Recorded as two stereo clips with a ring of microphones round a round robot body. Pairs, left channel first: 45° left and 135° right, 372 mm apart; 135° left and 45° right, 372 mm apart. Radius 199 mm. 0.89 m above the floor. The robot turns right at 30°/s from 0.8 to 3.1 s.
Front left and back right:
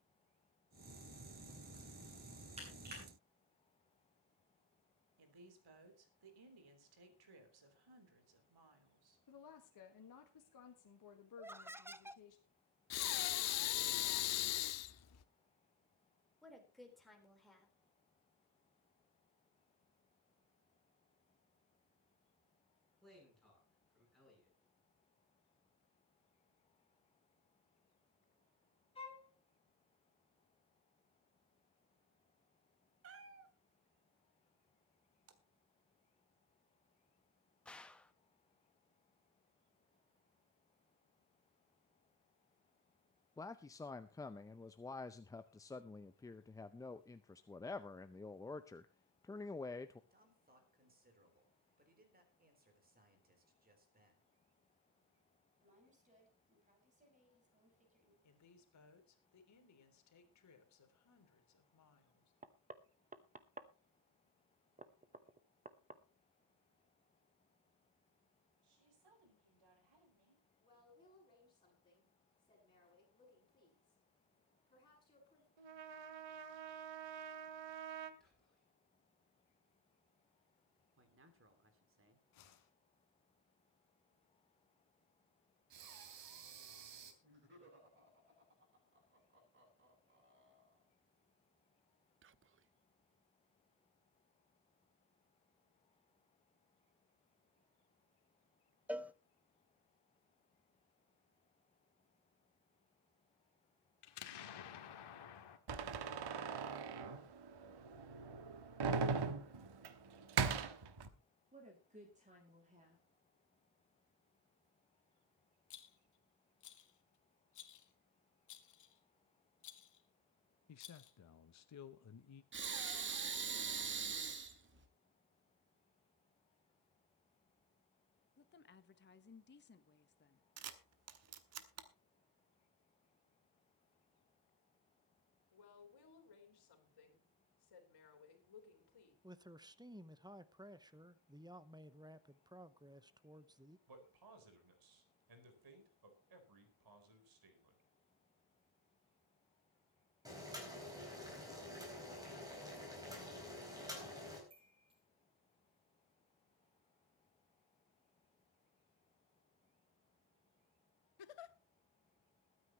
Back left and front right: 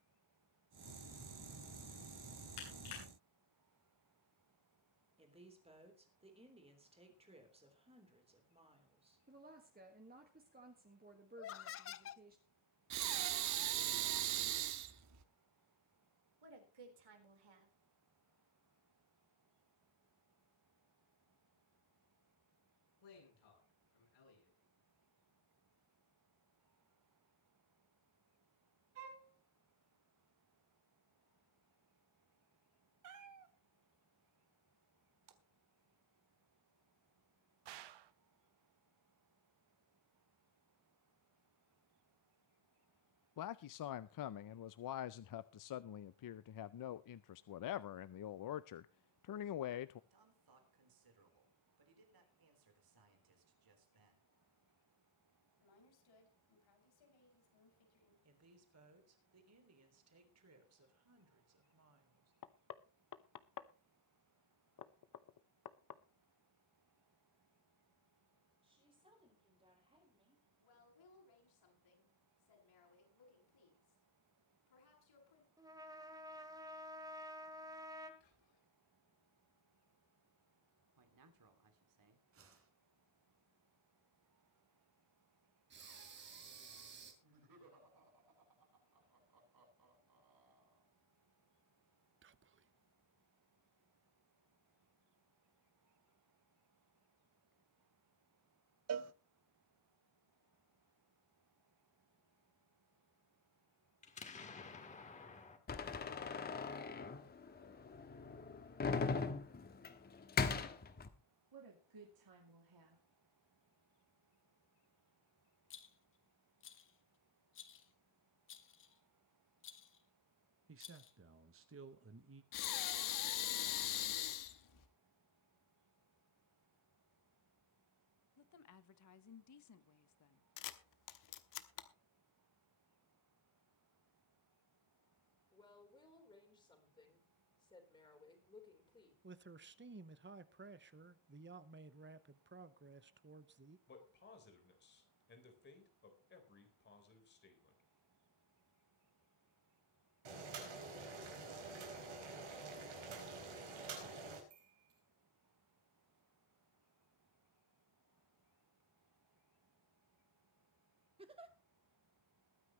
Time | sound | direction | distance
2.6 | crushing | 150° left | 8 m
5.2 | a woman speaking | 120° right | 3.5 m
9.3 | a woman speaking | 20° left | 1.6 m
11.4 | laughter | 145° left | 0.6 m
12.9 | breathing | straight ahead | 0.8 m
16.4 | a woman speaking | 45° right | 4 m
23.0 | a man speaking | 135° left | 9.5 m
28.9 | a violin | 30° right | 4 m
33.0 | a cat meowing | 85° right | 1.4 m
35.3 | a splash | 85° right | 1.6 m
37.6 | a gunshot | 40° right | 0.8 m
43.4 | a man speaking | 125° left | 0.6 m
50.1 | a man speaking | 70° right | 4 m
55.6 | a woman speaking | 155° left | 6.5 m
58.2 | a woman speaking | straight ahead | 3.5 m
62.4 | knocking | 160° left | 1.0 m
68.6 | a woman speaking | 120° right | 5 m
70.6 | a woman speaking | 125° left | 8 m
75.6 | a trumpet | 125° right | 1.3 m
78.2 | whispering | 135° left | 9.5 m
81.0 | a man speaking | 80° right | 2.5 m
82.3 | a whoosh | 10° left | 2 m
85.7 | breathing | 105° right | 3 m
87.2 | laughter | 75° right | 9 m
92.2 | whispering | 90° right | 0.6 m
98.9 | a cowbell | 50° right | 0.5 m
104.0 | an explosion | 65° left | 1.8 m
105.7 | a door slam | 160° right | 1.2 m
111.5 | a woman speaking | 65° right | 2.5 m
115.7 | a rattle | 80° left | 1.8 m
120.7 | a man speaking | 5° left | 0.8 m
122.5 | breathing | 165° left | 1.7 m
128.4 | a woman speaking | 100° left | 1.2 m
130.6 | a camera shutter | 175° left | 1.2 m
135.5 | a woman speaking | 60° left | 3.5 m
139.2 | a man speaking | 65° right | 0.9 m
143.9 | a man speaking | 165° right | 4 m
150.2 | boiling | 55° right | 4.5 m
154.5 | a chime | 60° right | 8 m
161.2 | a giggle | 30° left | 0.7 m